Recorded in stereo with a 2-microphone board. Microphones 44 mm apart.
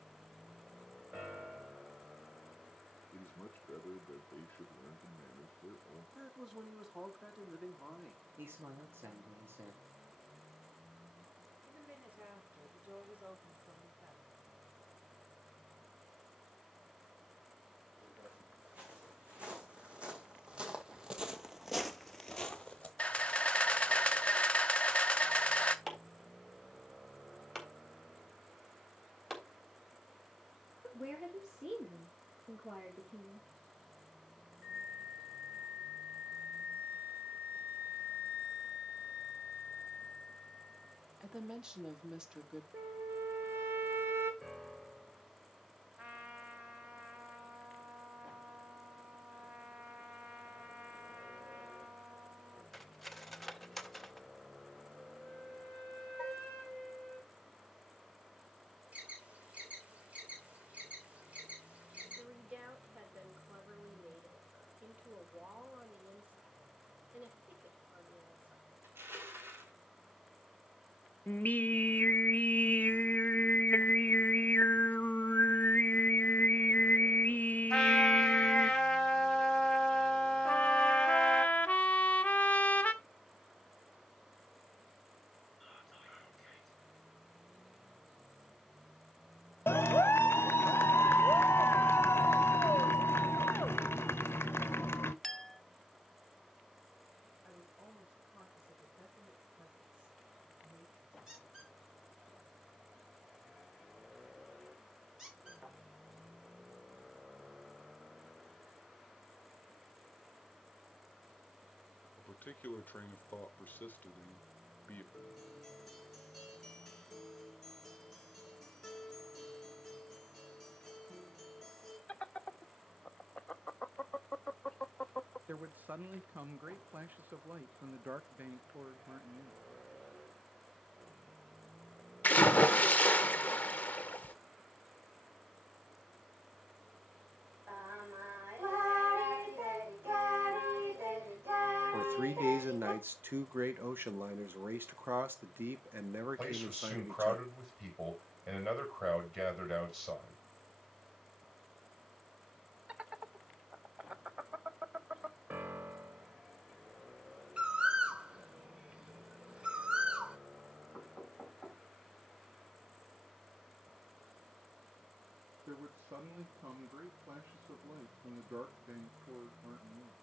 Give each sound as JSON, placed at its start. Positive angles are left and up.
{"t": 1.1, "sound": "a piano", "side_deg": -25, "distance_m": 5.0}
{"t": 3.1, "sound": "a man speaking", "side_deg": 30, "distance_m": 1.0}
{"t": 6.2, "sound": "a man speaking", "side_deg": -10, "distance_m": 1.6}
{"t": 8.4, "sound": "a man speaking", "side_deg": -70, "distance_m": 2.0}
{"t": 11.7, "sound": "a woman speaking", "side_deg": -40, "distance_m": 3.0}
{"t": 18.0, "sound": "footsteps", "side_deg": -30, "distance_m": 4.5}
{"t": 23.0, "sound": "a camera shutter", "side_deg": 30, "distance_m": 0.7}
{"t": 25.9, "sound": "chopping", "side_deg": -5, "distance_m": 3.5}
{"t": 30.8, "sound": "a woman speaking", "side_deg": -15, "distance_m": 2.5}
{"t": 34.6, "sound": "a flute", "side_deg": -65, "distance_m": 3.5}
{"t": 41.2, "sound": "a woman speaking", "side_deg": -15, "distance_m": 1.6}
{"t": 42.7, "sound": "a flute", "side_deg": -60, "distance_m": 1.4}
{"t": 44.4, "sound": "a piano", "side_deg": 0, "distance_m": 3.5}
{"t": 46.0, "sound": "a trumpet", "side_deg": -30, "distance_m": 1.7}
{"t": 52.7, "sound": "cutlery clinking", "side_deg": 0, "distance_m": 0.7}
{"t": 54.9, "sound": "a flute", "side_deg": -10, "distance_m": 5.5}
{"t": 56.2, "sound": "dishes clattering", "side_deg": -15, "distance_m": 6.0}
{"t": 58.9, "sound": "an alarm", "side_deg": -30, "distance_m": 3.0}
{"t": 62.2, "sound": "a woman speaking", "side_deg": -40, "distance_m": 3.0}
{"t": 68.8, "sound": "crushing", "side_deg": -65, "distance_m": 1.8}
{"t": 71.3, "sound": "singing", "side_deg": 40, "distance_m": 0.6}
{"t": 77.7, "sound": "a trumpet", "side_deg": 10, "distance_m": 2.5}
{"t": 80.5, "sound": "a trumpet", "side_deg": 30, "distance_m": 1.1}
{"t": 85.6, "sound": "whispering", "side_deg": -5, "distance_m": 4.5}
{"t": 89.7, "sound": "a clap", "side_deg": 70, "distance_m": 0.8}
{"t": 95.2, "sound": "a clink", "side_deg": 5, "distance_m": 0.5}
{"t": 97.4, "sound": "a woman speaking", "side_deg": -25, "distance_m": 4.0}
{"t": 101.3, "sound": "a squeak", "side_deg": -10, "distance_m": 4.5}
{"t": 105.6, "sound": "a thud", "side_deg": -10, "distance_m": 4.5}
{"t": 112.2, "sound": "a man speaking", "side_deg": 45, "distance_m": 1.0}
{"t": 115.1, "sound": "a guitar", "side_deg": 5, "distance_m": 1.9}
{"t": 122.1, "sound": "laughter", "side_deg": 30, "distance_m": 0.5}
{"t": 125.5, "sound": "a man speaking", "side_deg": -45, "distance_m": 0.6}
{"t": 132.2, "sound": "a splash", "side_deg": 40, "distance_m": 0.9}
{"t": 137.7, "sound": "singing", "side_deg": -65, "distance_m": 3.5}
{"t": 141.9, "sound": "a man speaking", "side_deg": -60, "distance_m": 1.1}
{"t": 146.4, "sound": "a man speaking", "side_deg": -15, "distance_m": 4.5}
{"t": 152.9, "sound": "laughter", "side_deg": -30, "distance_m": 0.7}
{"t": 155.5, "sound": "a piano", "side_deg": -45, "distance_m": 0.5}
{"t": 157.6, "sound": "a bird", "side_deg": -25, "distance_m": 0.7}
{"t": 160.9, "sound": "knocking", "side_deg": -15, "distance_m": 4.5}
{"t": 165.7, "sound": "a man speaking", "side_deg": -65, "distance_m": 2.0}